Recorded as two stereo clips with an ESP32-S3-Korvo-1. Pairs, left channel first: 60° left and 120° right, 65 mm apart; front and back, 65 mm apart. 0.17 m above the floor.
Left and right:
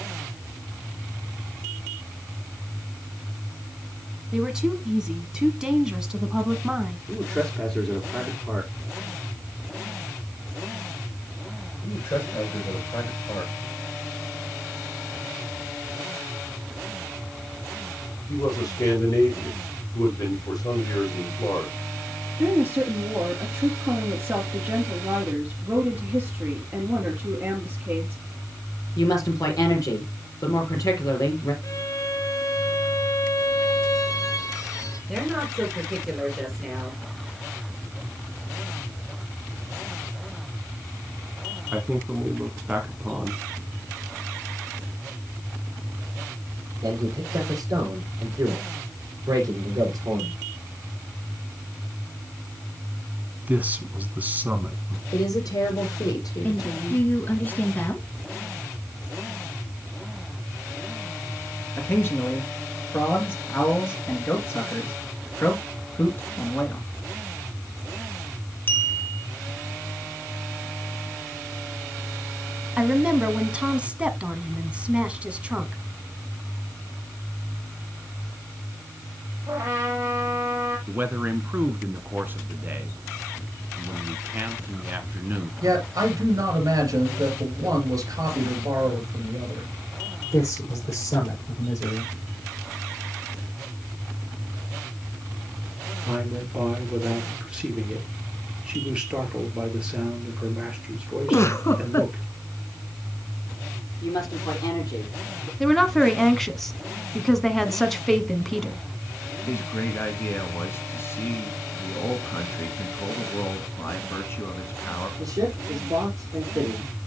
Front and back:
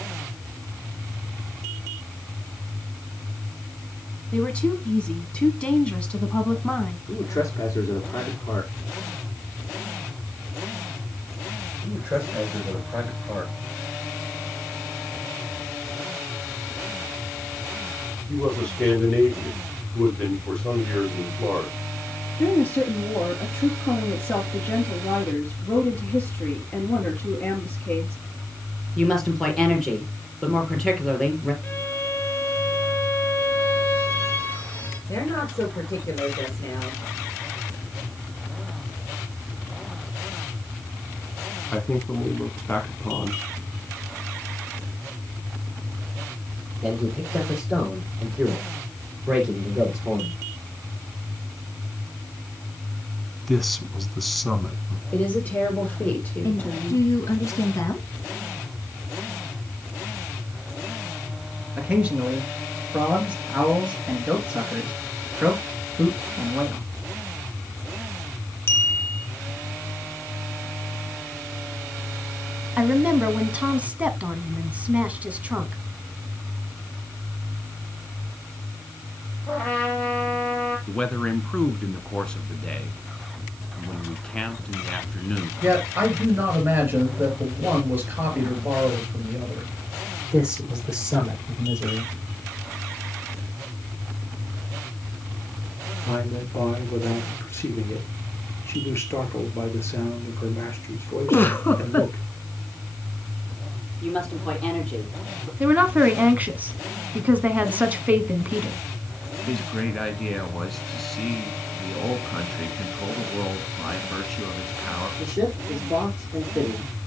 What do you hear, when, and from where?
4.3 s a woman speaking: 50° right, 1.2 m
7.1 s a man speaking: 30° right, 3 m
11.8 s a man speaking: 100° left, 7 m
18.3 s a man speaking: 80° left, 7 m
22.4 s a woman speaking: 65° right, 3.5 m
29.0 s a woman speaking: 85° left, 4 m
31.6 s a violin: 55° left, 2.5 m
35.1 s a woman speaking: 35° right, 3 m
41.7 s a man speaking: 50° right, 1.2 m
46.8 s a man speaking: 95° right, 5.5 m
53.5 s a man speaking: 90° right, 1.4 m
55.1 s a woman speaking: 65° left, 4 m
56.4 s a woman speaking: 5° left, 2 m
61.8 s a man speaking: 115° left, 2.5 m
68.7 s a clink: 25° left, 1.0 m
72.8 s a woman speaking: 160° right, 1.1 m
79.5 s a trumpet: 75° right, 5.5 m
80.9 s a man speaking: 70° right, 1.5 m
85.6 s a man speaking: 115° right, 3 m
90.3 s a man speaking: 105° left, 6 m
96.0 s a man speaking: 45° right, 3 m
101.3 s a giggle: 45° left, 0.8 m
104.0 s a woman speaking: 75° left, 4.5 m
105.6 s a woman speaking: 145° left, 1.1 m
109.5 s a man speaking: 85° left, 2.0 m
115.2 s a man speaking: 110° right, 3 m